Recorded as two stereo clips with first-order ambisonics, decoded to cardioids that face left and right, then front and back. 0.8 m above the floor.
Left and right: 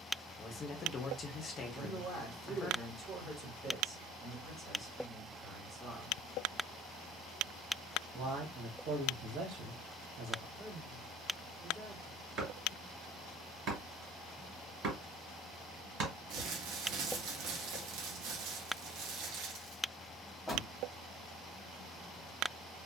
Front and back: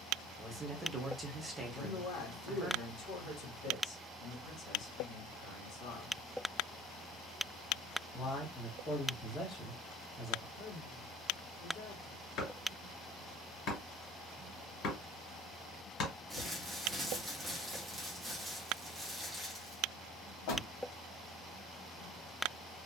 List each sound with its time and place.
0.4 s a man speaking: 125° left, 0.6 m
1.7 s a man speaking: straight ahead, 1.4 m
8.1 s a man speaking: 60° right, 1.2 m
10.6 s a woman speaking: 30° right, 1.4 m
12.4 s chopping: 40° right, 1.8 m
16.3 s crumpling: 95° right, 0.9 m
20.5 s a door slam: 10° left, 1.2 m